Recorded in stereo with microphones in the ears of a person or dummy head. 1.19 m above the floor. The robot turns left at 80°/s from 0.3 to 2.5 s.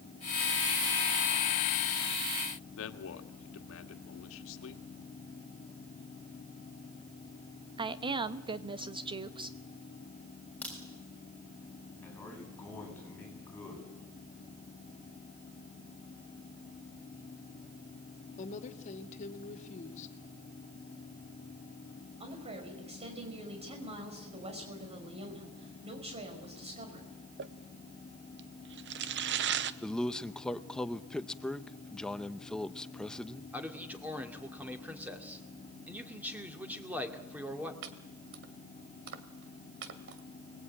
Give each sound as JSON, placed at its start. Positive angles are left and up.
{"t": 2.7, "sound": "a man speaking", "side_deg": 75, "distance_m": 1.8}
{"t": 7.8, "sound": "a woman speaking", "side_deg": -25, "distance_m": 1.0}
{"t": 10.6, "sound": "a crack", "side_deg": 10, "distance_m": 6.5}
{"t": 12.0, "sound": "a man speaking", "side_deg": 15, "distance_m": 10.0}
{"t": 18.4, "sound": "a woman speaking", "side_deg": 40, "distance_m": 2.0}
{"t": 22.2, "sound": "a woman speaking", "side_deg": -30, "distance_m": 5.5}
{"t": 27.4, "sound": "crumpling", "side_deg": -45, "distance_m": 0.6}
{"t": 29.8, "sound": "a man speaking", "side_deg": 5, "distance_m": 0.7}
{"t": 33.5, "sound": "a man speaking", "side_deg": -10, "distance_m": 2.5}
{"t": 37.8, "sound": "chopping", "side_deg": -55, "distance_m": 1.4}